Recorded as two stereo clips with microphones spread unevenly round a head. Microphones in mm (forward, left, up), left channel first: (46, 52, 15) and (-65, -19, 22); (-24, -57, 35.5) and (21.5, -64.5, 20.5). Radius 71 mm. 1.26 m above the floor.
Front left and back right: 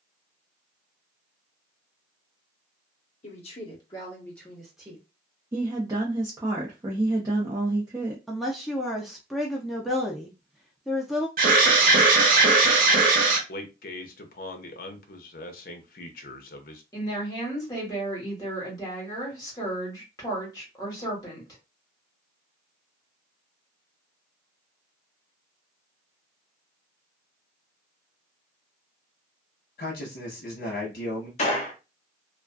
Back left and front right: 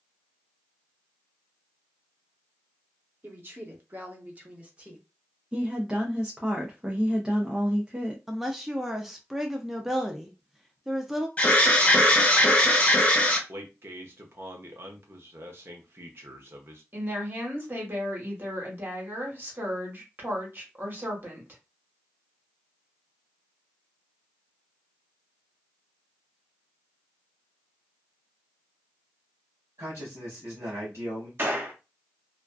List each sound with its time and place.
3.2 s a woman speaking: 10° left, 1.0 m; by 5.0 s 65° right, 1.4 m
5.5 s a woman speaking: 80° right, 0.7 m
8.3 s a woman speaking: 55° right, 0.6 m
11.4 s an alarm: 140° right, 0.9 m
13.5 s a man speaking: 25° left, 0.6 m
16.9 s a woman speaking: 30° right, 1.3 m
29.8 s a man speaking: 30° left, 0.9 m
31.4 s a gunshot: 5° left, 0.9 m